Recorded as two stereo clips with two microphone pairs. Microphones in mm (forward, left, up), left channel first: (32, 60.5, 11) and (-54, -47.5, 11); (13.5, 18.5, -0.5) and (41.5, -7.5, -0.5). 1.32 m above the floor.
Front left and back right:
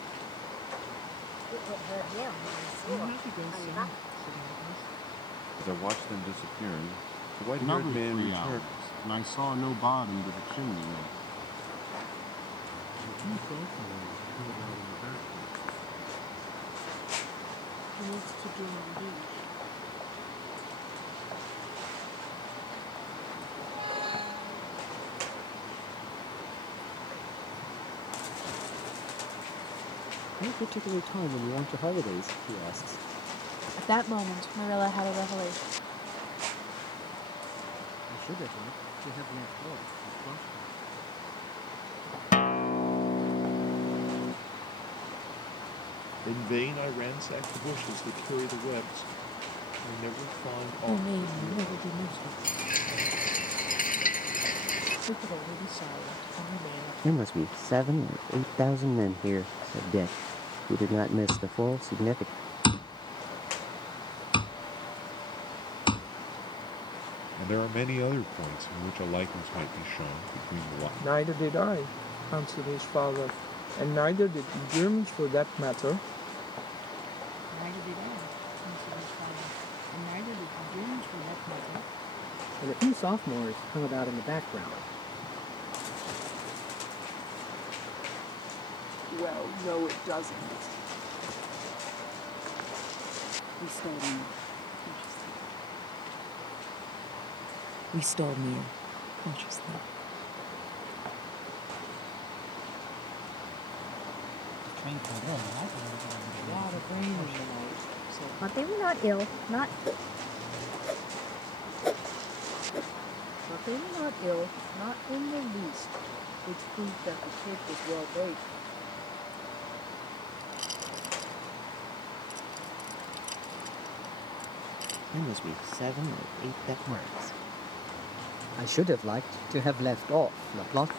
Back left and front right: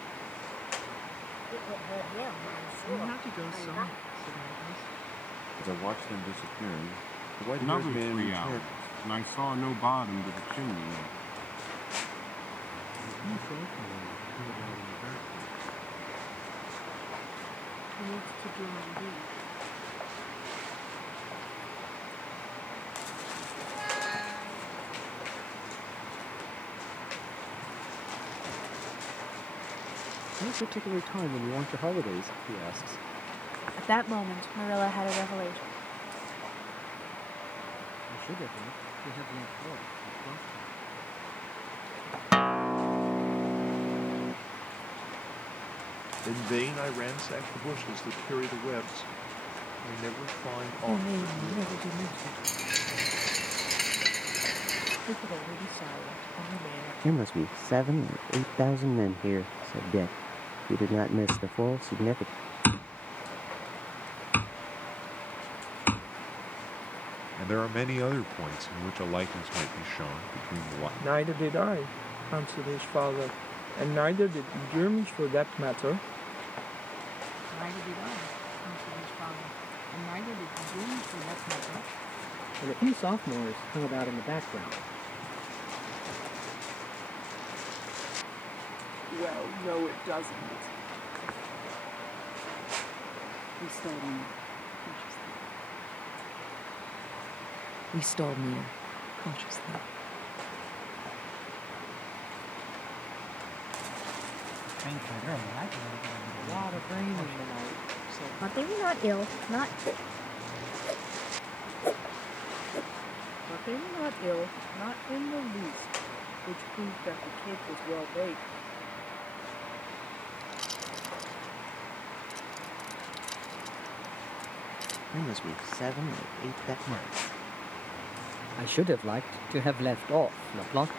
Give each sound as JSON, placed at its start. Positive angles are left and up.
{"t": 1.5, "sound": "a woman speaking", "azimuth_deg": 120}
{"t": 2.9, "sound": "a woman speaking", "azimuth_deg": -145}
{"t": 5.6, "sound": "a man speaking", "azimuth_deg": 125}
{"t": 7.6, "sound": "a man speaking", "azimuth_deg": 105}
{"t": 13.0, "sound": "a man speaking", "azimuth_deg": 125}
{"t": 18.0, "sound": "a woman speaking", "azimuth_deg": -175}
{"t": 23.6, "sound": "a squeak", "azimuth_deg": -135}
{"t": 30.4, "sound": "a man speaking", "azimuth_deg": 10}
{"t": 33.8, "sound": "a woman speaking", "azimuth_deg": 110}
{"t": 38.1, "sound": "a man speaking", "azimuth_deg": 125}
{"t": 42.3, "sound": "a guitar", "azimuth_deg": 30}
{"t": 46.2, "sound": "a man speaking", "azimuth_deg": 75}
{"t": 50.9, "sound": "a man speaking", "azimuth_deg": -5}
{"t": 52.4, "sound": "a chime", "azimuth_deg": 55}
{"t": 55.1, "sound": "a woman speaking", "azimuth_deg": 105}
{"t": 57.0, "sound": "a man speaking", "azimuth_deg": -60}
{"t": 61.3, "sound": "an alarm clock", "azimuth_deg": 105}
{"t": 67.4, "sound": "a man speaking", "azimuth_deg": 50}
{"t": 71.0, "sound": "a woman speaking", "azimuth_deg": -10}
{"t": 77.5, "sound": "a woman speaking", "azimuth_deg": -105}
{"t": 82.6, "sound": "a man speaking", "azimuth_deg": 120}
{"t": 89.1, "sound": "a woman speaking", "azimuth_deg": -15}
{"t": 93.6, "sound": "a woman speaking", "azimuth_deg": 80}
{"t": 97.9, "sound": "a woman speaking", "azimuth_deg": -160}
{"t": 104.7, "sound": "a man speaking", "azimuth_deg": -90}
{"t": 106.4, "sound": "a woman speaking", "azimuth_deg": 75}
{"t": 108.4, "sound": "a woman speaking", "azimuth_deg": 120}
{"t": 109.9, "sound": "a whoosh", "azimuth_deg": 140}
{"t": 113.5, "sound": "a woman speaking", "azimuth_deg": 170}
{"t": 120.4, "sound": "a pop", "azimuth_deg": -145}
{"t": 125.1, "sound": "a man speaking", "azimuth_deg": -155}
{"t": 126.9, "sound": "a man speaking", "azimuth_deg": 165}
{"t": 128.6, "sound": "a man speaking", "azimuth_deg": -65}